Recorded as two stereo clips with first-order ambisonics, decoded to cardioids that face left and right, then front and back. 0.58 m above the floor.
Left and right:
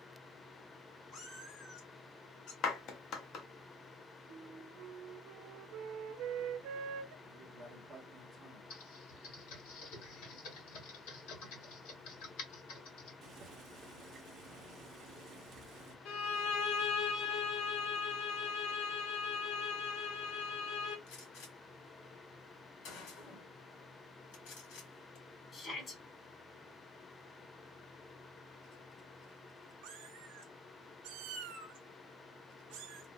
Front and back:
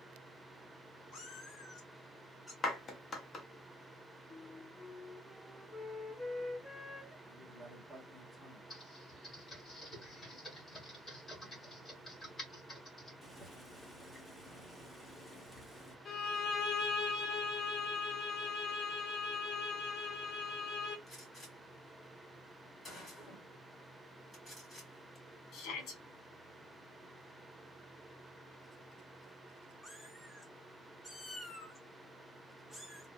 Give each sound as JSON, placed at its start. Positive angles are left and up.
{"t": 1.1, "sound": "a cat meowing", "azimuth_deg": 45, "distance_m": 1.3}
{"t": 2.6, "sound": "a clap", "azimuth_deg": 60, "distance_m": 0.7}
{"t": 4.3, "sound": "a flute", "azimuth_deg": -80, "distance_m": 0.6}
{"t": 7.2, "sound": "a man speaking", "azimuth_deg": -60, "distance_m": 1.1}
{"t": 8.7, "sound": "typing on a keyboard", "azimuth_deg": 75, "distance_m": 1.6}
{"t": 13.2, "sound": "boiling", "azimuth_deg": -80, "distance_m": 0.8}
{"t": 16.1, "sound": "a violin", "azimuth_deg": 55, "distance_m": 1.0}
{"t": 21.1, "sound": "a gunshot", "azimuth_deg": 85, "distance_m": 1.7}
{"t": 25.5, "sound": "a shout", "azimuth_deg": 30, "distance_m": 1.7}
{"t": 29.8, "sound": "a cat meowing", "azimuth_deg": -85, "distance_m": 0.7}